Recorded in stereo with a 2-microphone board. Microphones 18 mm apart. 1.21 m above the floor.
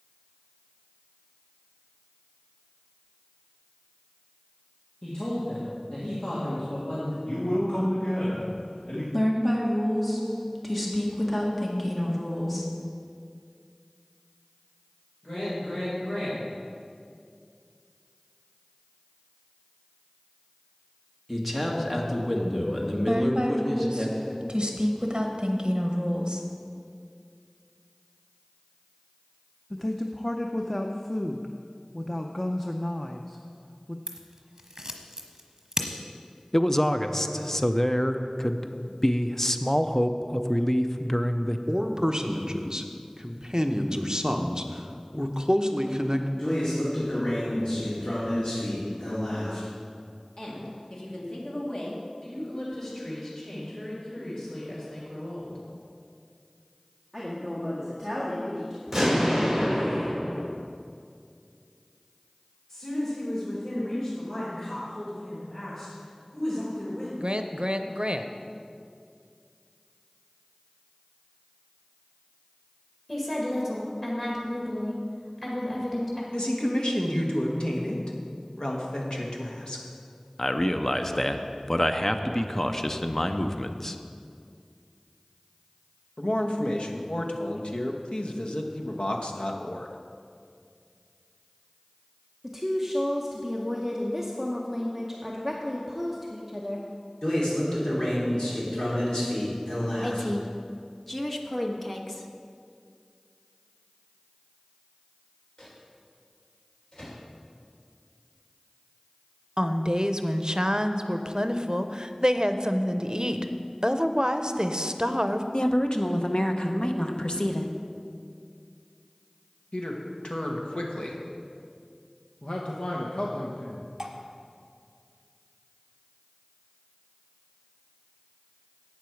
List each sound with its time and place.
5.0 s a man speaking: 50° left (ahead or behind), 1.9 m
7.2 s a man speaking: 75° left (ahead or behind), 2.5 m
9.1 s a woman speaking: centre (ahead or behind), 1.6 m
15.2 s a man speaking: 55° left (ahead or behind), 5 m
21.3 s a man speaking: 5° left (ahead or behind), 1.6 m
23.1 s a woman speaking: 50° right (ahead or behind), 1.0 m
29.7 s a woman speaking: 15° left (ahead or behind), 0.5 m
34.1 s scissors: 30° right (ahead or behind), 1.1 m
36.5 s a man speaking: 20° left (ahead or behind), 0.5 m
41.7 s a man speaking: 40° right (ahead or behind), 0.8 m
46.4 s a man speaking: 70° left (ahead or behind), 2.5 m
50.4 s a woman speaking: 45° left (ahead or behind), 2 m
52.2 s a woman speaking: 45° left (ahead or behind), 4.5 m
57.1 s a woman speaking: centre (ahead or behind), 1.9 m
58.8 s an explosion: 5° right (ahead or behind), 5 m
62.7 s a woman speaking: 45° left (ahead or behind), 4 m
67.2 s a man speaking: 65° right (ahead or behind), 0.7 m
73.1 s a woman speaking: 25° left (ahead or behind), 1.9 m
76.3 s a woman speaking: 50° left (ahead or behind), 1.7 m
80.4 s a man speaking: 20° left (ahead or behind), 0.6 m
86.2 s a man speaking: 80° left, 1.1 m
92.4 s a woman speaking: 15° right (ahead or behind), 0.9 m
97.2 s a man speaking: 45° left (ahead or behind), 3 m
100.0 s a woman speaking: 20° left (ahead or behind), 1.1 m
105.6 s a microwave: 70° left (ahead or behind), 3.5 m
109.6 s a woman speaking: 45° right (ahead or behind), 0.6 m
115.5 s a woman speaking: 60° left (ahead or behind), 0.8 m
119.7 s a man speaking: 65° left (ahead or behind), 1.4 m
122.4 s a man speaking: 60° left (ahead or behind), 1.0 m
124.0 s dripping: 20° right (ahead or behind), 1.3 m